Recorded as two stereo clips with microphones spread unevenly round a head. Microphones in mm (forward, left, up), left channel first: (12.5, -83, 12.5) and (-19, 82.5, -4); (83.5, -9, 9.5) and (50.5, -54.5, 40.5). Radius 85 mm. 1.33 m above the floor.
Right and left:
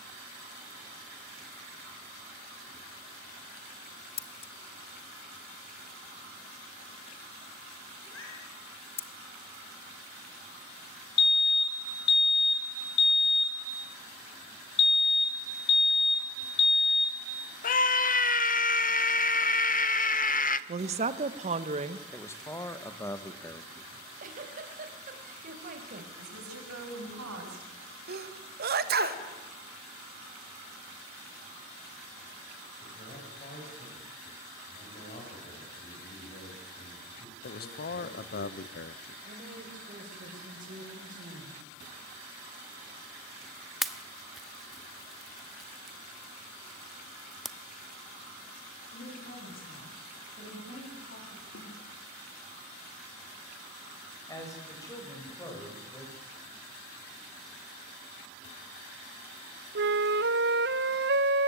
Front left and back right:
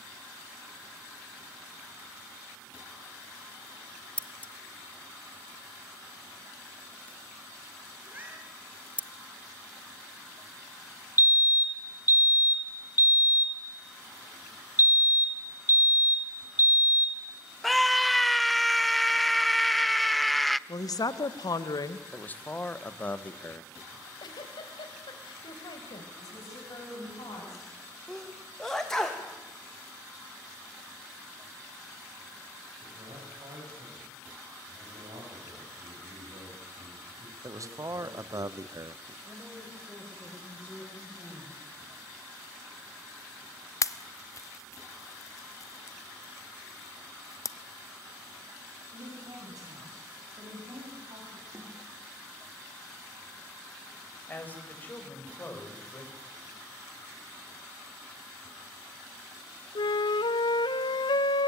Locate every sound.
4.2 s scissors: 25° right, 1.3 m
8.0 s a cat meowing: 75° right, 7 m
11.2 s a fire alarm: 55° right, 2 m
17.6 s a scream: 35° right, 0.8 m
20.7 s a woman speaking: 45° left, 1.2 m
22.1 s a man speaking: 5° right, 1.5 m
23.9 s a giggle: 55° left, 2.5 m
26.2 s a woman speaking: 95° left, 8.5 m
28.1 s a sneeze: 135° left, 2.0 m
32.8 s a man speaking: 125° right, 8.5 m
37.4 s a man speaking: 80° right, 0.7 m
39.2 s a woman speaking: 150° left, 5.5 m
43.8 s a pop: 5° left, 1.1 m
48.9 s a woman speaking: 120° right, 9 m
51.5 s a snare drum: 80° right, 4.5 m
54.3 s a man speaking: 5° right, 6 m
59.8 s a flute: 70° left, 0.7 m